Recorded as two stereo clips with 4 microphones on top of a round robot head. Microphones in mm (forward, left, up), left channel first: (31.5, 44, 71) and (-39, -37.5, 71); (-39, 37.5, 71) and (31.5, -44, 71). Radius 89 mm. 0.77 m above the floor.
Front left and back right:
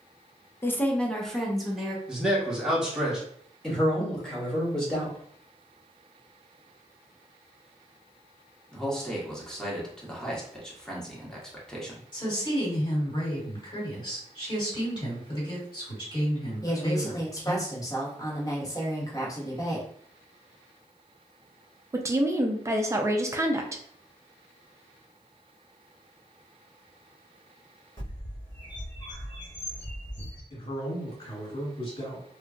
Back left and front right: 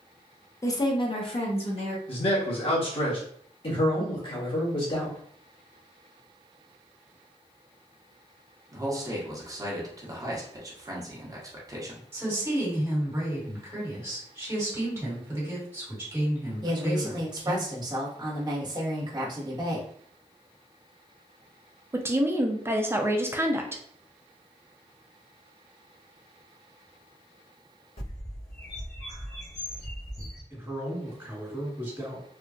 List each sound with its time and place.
0.6 s a woman speaking: 95° left, 0.7 m; by 2.0 s 145° left, 1.5 m
2.1 s a man speaking: 145° left, 1.5 m
3.6 s a man speaking: 130° left, 1.7 m
8.7 s a man speaking: 30° right, 1.2 m
12.1 s a woman speaking: 15° left, 1.9 m
16.6 s a woman speaking: 5° right, 1.3 m
21.9 s a woman speaking: 95° right, 0.5 m
28.0 s a bird: 110° left, 1.8 m
30.5 s a man speaking: 20° left, 1.8 m